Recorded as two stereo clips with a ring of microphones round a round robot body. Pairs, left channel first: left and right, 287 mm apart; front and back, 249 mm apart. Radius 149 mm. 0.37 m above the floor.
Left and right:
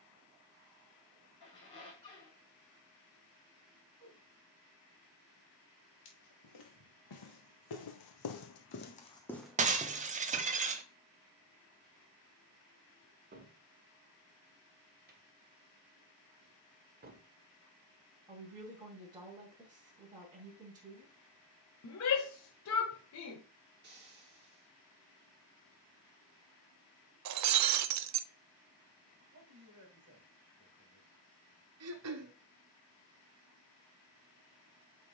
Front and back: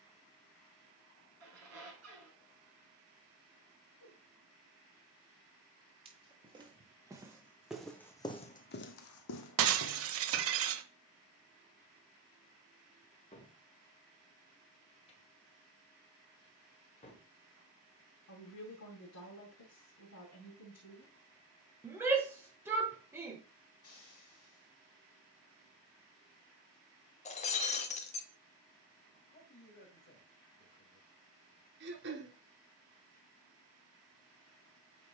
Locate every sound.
1.4 s a squeak: 160° left, 4 m
4.0 s a whoosh: 20° left, 1.8 m
6.0 s footsteps: 115° left, 2.5 m; by 10.5 s 25° right, 1.8 m
9.6 s breaking glass: 155° right, 0.8 m
13.3 s a cupboard door: 50° right, 1.6 m
18.3 s a woman speaking: 15° right, 3 m
21.8 s a shout: 100° left, 1.2 m
23.8 s frying: 35° right, 3.5 m
27.2 s breaking glass: 65° right, 0.6 m
29.3 s a man speaking: 50° right, 3 m
31.8 s throat clearing: 125° right, 1.2 m